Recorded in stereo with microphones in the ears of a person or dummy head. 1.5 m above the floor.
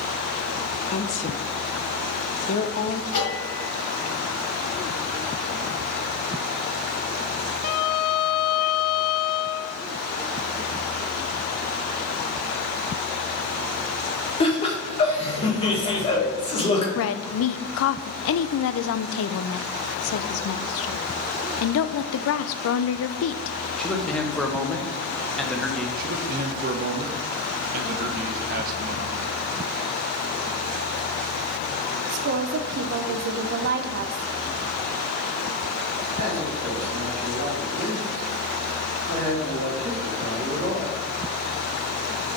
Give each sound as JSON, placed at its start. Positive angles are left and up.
{"t": 0.9, "sound": "a woman speaking", "side_deg": 45, "distance_m": 0.9}
{"t": 3.1, "sound": "a bell", "side_deg": 40, "distance_m": 2.5}
{"t": 7.6, "sound": "a violin", "side_deg": 55, "distance_m": 0.5}
{"t": 14.4, "sound": "laughter", "side_deg": 30, "distance_m": 2.0}
{"t": 16.9, "sound": "a woman speaking", "side_deg": 70, "distance_m": 0.5}
{"t": 23.8, "sound": "a man speaking", "side_deg": 0, "distance_m": 1.2}
{"t": 26.0, "sound": "a man speaking", "side_deg": -50, "distance_m": 1.1}
{"t": 32.1, "sound": "a woman speaking", "side_deg": -55, "distance_m": 0.7}
{"t": 36.2, "sound": "a man speaking", "side_deg": -45, "distance_m": 3.5}